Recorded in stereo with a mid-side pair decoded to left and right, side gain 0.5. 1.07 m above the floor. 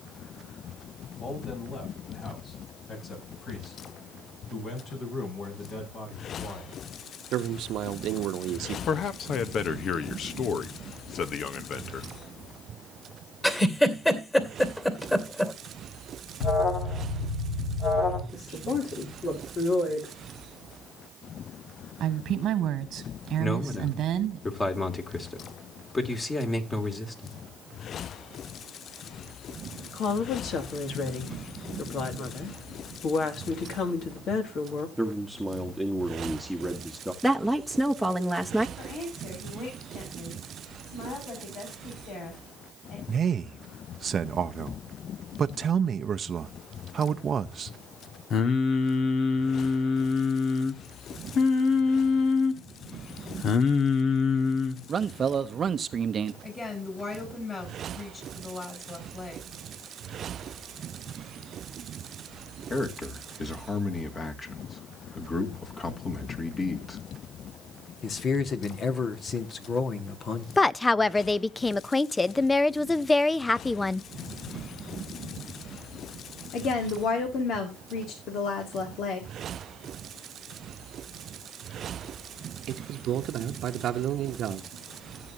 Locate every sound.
1.2 s a man speaking: 50° left, 8.5 m; by 6.8 s 65° left, 11 m
7.3 s a man speaking: 70° right, 1.0 m
8.9 s a man speaking: 55° left, 1.1 m
13.4 s a giggle: 10° left, 2.5 m
16.4 s an alarm: 50° left, 5 m
18.3 s a woman speaking: 55° left, 3.5 m
22.0 s a woman speaking: 65° right, 1.3 m
23.4 s a man speaking: 25° left, 3 m
29.9 s a woman speaking: 60° left, 2.5 m
35.0 s a man speaking: straight ahead, 1.4 m
37.2 s a woman speaking: straight ahead, 1.1 m
38.8 s a woman speaking: 70° left, 5.5 m
43.1 s a man speaking: 45° right, 0.7 m
48.3 s singing: 55° left, 1.5 m
54.9 s a man speaking: 40° right, 0.8 m
56.4 s a woman speaking: 30° left, 9 m
62.7 s a man speaking: 35° left, 2.5 m
68.0 s a man speaking: 45° left, 1.7 m
70.6 s a woman speaking: 20° left, 0.6 m
76.5 s a woman speaking: 65° left, 2 m
82.7 s a man speaking: 65° right, 1.0 m